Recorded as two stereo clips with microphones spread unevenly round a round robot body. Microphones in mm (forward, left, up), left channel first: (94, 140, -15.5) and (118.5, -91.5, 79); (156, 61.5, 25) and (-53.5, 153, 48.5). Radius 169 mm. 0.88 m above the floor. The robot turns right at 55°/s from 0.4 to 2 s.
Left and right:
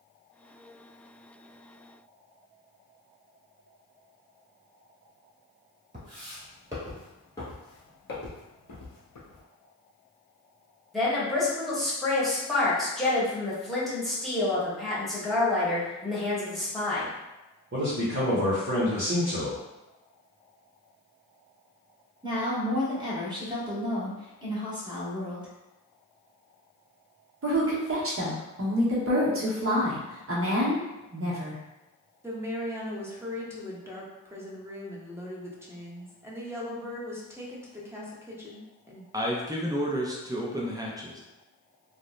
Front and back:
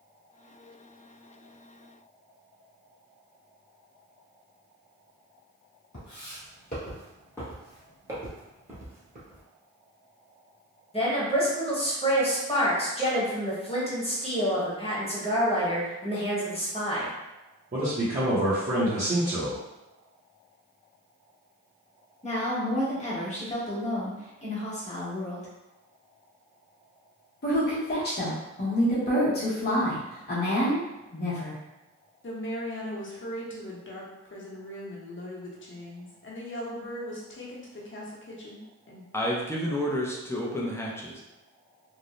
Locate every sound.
5.9 s footsteps: 65° right, 1.3 m; by 9.4 s 120° left, 1.4 m
10.9 s a woman speaking: 30° left, 1.2 m
17.7 s a man speaking: 145° right, 0.6 m
22.2 s a woman speaking: 10° left, 1.1 m
27.4 s a woman speaking: 40° right, 0.9 m
32.2 s a woman speaking: 5° left, 0.9 m
39.1 s a man speaking: 25° left, 0.6 m